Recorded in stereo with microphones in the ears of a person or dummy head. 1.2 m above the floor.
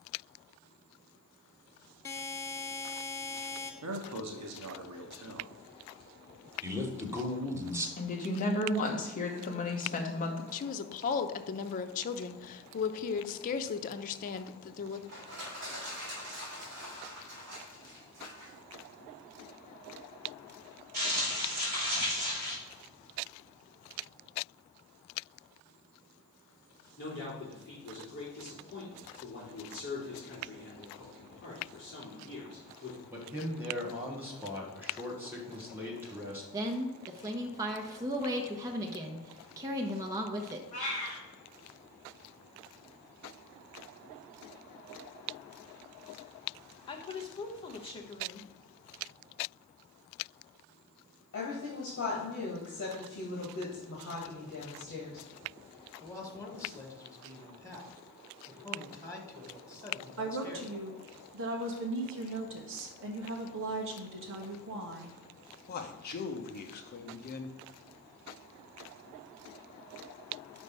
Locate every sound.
2.0 s a buzzer: 10° left (ahead or behind), 0.7 m
3.8 s a man speaking: 75° right (ahead or behind), 1.1 m
6.6 s a man speaking: 20° right (ahead or behind), 1.1 m
8.0 s a woman speaking: 45° left (ahead or behind), 1.2 m
10.5 s a woman speaking: 40° left (ahead or behind), 0.6 m
15.1 s crushing: 50° right (ahead or behind), 3.5 m
20.9 s crumpling: 35° right (ahead or behind), 3.5 m
27.0 s a man speaking: 60° left (ahead or behind), 3.5 m
33.1 s a man speaking: 5° right (ahead or behind), 1.3 m
36.5 s a woman speaking: 20° right (ahead or behind), 0.5 m
40.7 s a cat meowing: 50° left (ahead or behind), 3.5 m
46.9 s a woman speaking: 35° left (ahead or behind), 0.9 m
51.3 s a woman speaking: 65° left (ahead or behind), 1.9 m
56.0 s a man speaking: centre (ahead or behind), 1.3 m
60.2 s a woman speaking: 50° right (ahead or behind), 1.1 m
65.7 s a man speaking: 55° left (ahead or behind), 1.0 m